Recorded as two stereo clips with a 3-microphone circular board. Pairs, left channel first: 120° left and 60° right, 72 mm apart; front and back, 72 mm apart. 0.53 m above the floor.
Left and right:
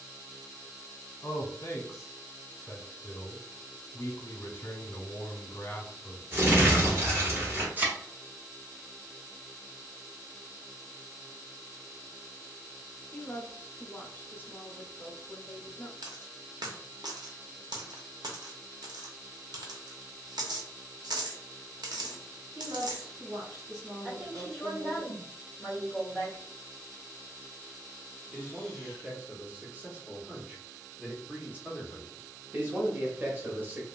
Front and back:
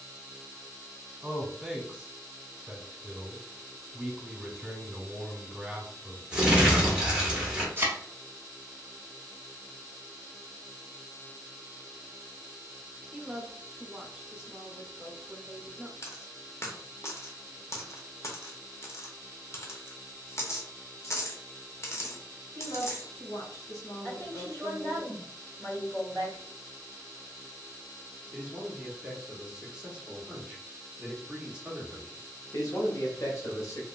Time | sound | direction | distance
1.2 | a man speaking | 115° left | 1.1 m
6.3 | crumpling | 100° right | 1.2 m
7.8 | a thud | 120° right | 0.9 m
13.1 | a woman speaking | 120° left | 0.7 m
16.0 | a dropped coin | 50° right | 0.7 m
22.6 | a woman speaking | 20° right | 1.7 m
24.0 | a woman speaking | 40° right | 1.9 m
28.3 | a man speaking | 110° right | 1.2 m
32.5 | a man speaking | 5° right | 0.9 m